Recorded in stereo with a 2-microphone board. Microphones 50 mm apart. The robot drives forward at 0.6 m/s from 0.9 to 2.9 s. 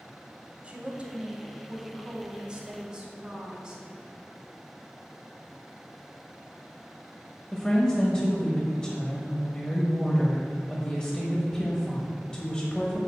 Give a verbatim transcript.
She looked at me with a cold and steady surprise. The friends then took leave of each other on the very border of the estate of Pierrefonds, to which Portfolio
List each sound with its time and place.
0.6 s a woman speaking: 25° right (ahead or behind), 1.1 m; by 3.8 s 15° right (ahead or behind), 1.9 m
7.5 s a woman speaking: 20° left (ahead or behind), 1.1 m